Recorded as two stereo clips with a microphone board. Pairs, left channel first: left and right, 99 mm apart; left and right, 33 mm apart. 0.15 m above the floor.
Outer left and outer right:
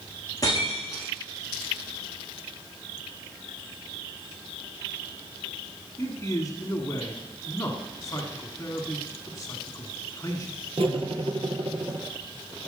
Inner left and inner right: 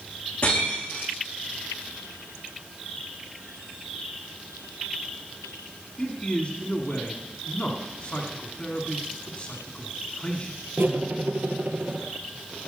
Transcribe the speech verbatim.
Is used in a way not psychotherapy but psychohygiene.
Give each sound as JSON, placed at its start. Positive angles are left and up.
{"t": 0.4, "sound": "breaking glass", "side_deg": 35, "distance_m": 6.0}
{"t": 6.0, "sound": "a man speaking", "side_deg": 30, "distance_m": 1.5}
{"t": 10.8, "sound": "cutlery clinking", "side_deg": -70, "distance_m": 1.9}